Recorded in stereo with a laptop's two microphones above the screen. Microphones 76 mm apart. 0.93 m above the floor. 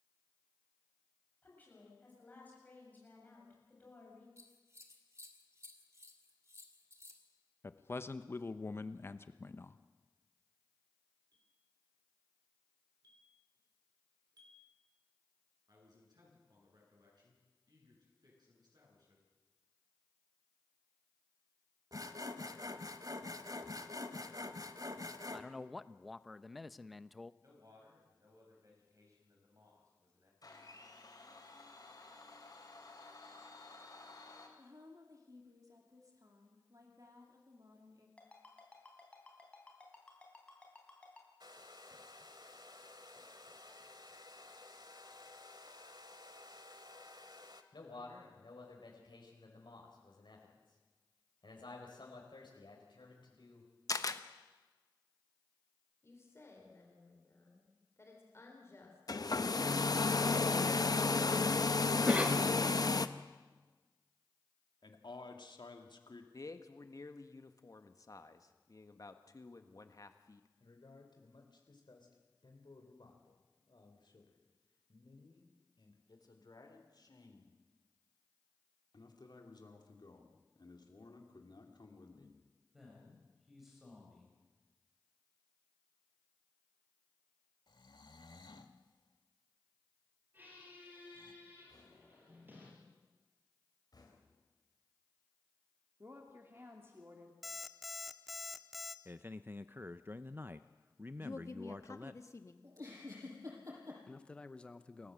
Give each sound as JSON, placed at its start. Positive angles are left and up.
{"t": 1.4, "sound": "a woman speaking", "side_deg": 20, "distance_m": 6.5}
{"t": 4.4, "sound": "scissors", "side_deg": -35, "distance_m": 1.8}
{"t": 7.6, "sound": "a man speaking", "side_deg": 30, "distance_m": 0.8}
{"t": 11.3, "sound": "a bell", "side_deg": -55, "distance_m": 3.5}
{"t": 15.7, "sound": "a man speaking", "side_deg": -60, "distance_m": 10.0}
{"t": 21.9, "sound": "sawing", "side_deg": -50, "distance_m": 1.3}
{"t": 25.3, "sound": "a man speaking", "side_deg": 0, "distance_m": 0.7}
{"t": 27.4, "sound": "a man speaking", "side_deg": -40, "distance_m": 6.0}
{"t": 30.4, "sound": "a blender", "side_deg": 55, "distance_m": 4.5}
{"t": 34.6, "sound": "a woman speaking", "side_deg": -45, "distance_m": 2.5}
{"t": 38.2, "sound": "a ringtone", "side_deg": 15, "distance_m": 3.0}
{"t": 41.4, "sound": "a hair dryer", "side_deg": -60, "distance_m": 1.2}
{"t": 47.7, "sound": "a man speaking", "side_deg": 75, "distance_m": 4.5}
{"t": 53.9, "sound": "a camera shutter", "side_deg": 45, "distance_m": 1.0}
{"t": 56.0, "sound": "a woman speaking", "side_deg": 35, "distance_m": 3.5}
{"t": 59.1, "sound": "a hair dryer", "side_deg": 55, "distance_m": 0.7}
{"t": 62.1, "sound": "a cough", "side_deg": -15, "distance_m": 0.7}
{"t": 64.8, "sound": "a man speaking", "side_deg": 70, "distance_m": 2.5}
{"t": 66.3, "sound": "a man speaking", "side_deg": 45, "distance_m": 1.6}
{"t": 70.6, "sound": "a man speaking", "side_deg": 70, "distance_m": 3.0}
{"t": 76.1, "sound": "a man speaking", "side_deg": 55, "distance_m": 4.0}
{"t": 78.9, "sound": "a man speaking", "side_deg": 65, "distance_m": 3.0}
{"t": 82.7, "sound": "a man speaking", "side_deg": 0, "distance_m": 6.0}
{"t": 87.7, "sound": "snoring", "side_deg": 65, "distance_m": 1.2}
{"t": 90.3, "sound": "a squeak", "side_deg": -25, "distance_m": 4.5}
{"t": 91.7, "sound": "knocking", "side_deg": 55, "distance_m": 4.0}
{"t": 96.0, "sound": "a woman speaking", "side_deg": -30, "distance_m": 2.5}
{"t": 97.4, "sound": "an alarm clock", "side_deg": 0, "distance_m": 0.6}
{"t": 99.0, "sound": "a man speaking", "side_deg": -25, "distance_m": 0.6}
{"t": 101.2, "sound": "a woman speaking", "side_deg": 40, "distance_m": 1.2}
{"t": 102.6, "sound": "a giggle", "side_deg": -45, "distance_m": 7.5}
{"t": 104.1, "sound": "a man speaking", "side_deg": 15, "distance_m": 0.8}